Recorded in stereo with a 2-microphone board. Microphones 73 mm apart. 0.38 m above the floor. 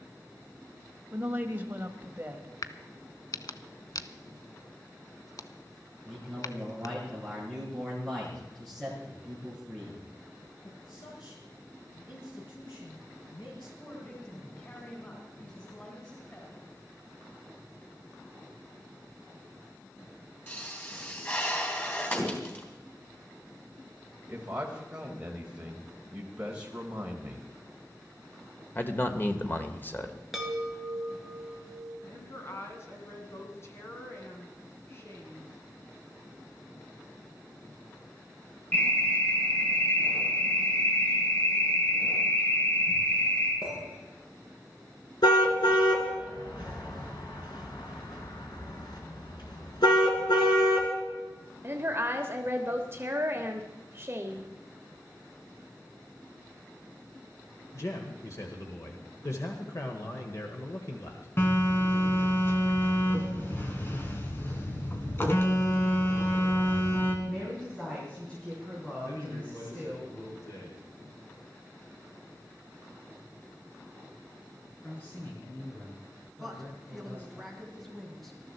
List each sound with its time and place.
1.1 s a woman speaking: 30° right (ahead or behind), 1.7 m
2.6 s a crack: 55° left (ahead or behind), 0.7 m
6.0 s a man speaking: 10° left (ahead or behind), 7 m
10.6 s a man speaking: 80° left, 8 m
13.8 s a woman speaking: 35° left (ahead or behind), 3.5 m
20.5 s a pop: 25° left (ahead or behind), 3 m
24.3 s a man speaking: 15° right (ahead or behind), 1.7 m
28.8 s a man speaking: 30° left (ahead or behind), 1.2 m
30.3 s a chime: centre (ahead or behind), 2.5 m
32.1 s a woman speaking: 35° left (ahead or behind), 3 m
38.7 s an alarm: 25° left (ahead or behind), 8 m
43.6 s a clink: 80° left, 9 m
45.2 s a car horn: 70° left (ahead or behind), 2 m
51.6 s a woman speaking: 35° right (ahead or behind), 1.3 m
57.7 s a man speaking: 45° left (ahead or behind), 1.4 m
61.4 s a phone buzzing: 30° left (ahead or behind), 2 m
67.2 s a woman speaking: 15° left (ahead or behind), 4 m
69.0 s a man speaking: 55° left (ahead or behind), 7 m
74.8 s a man speaking: 30° left (ahead or behind), 5.5 m
76.4 s a woman speaking: centre (ahead or behind), 3.5 m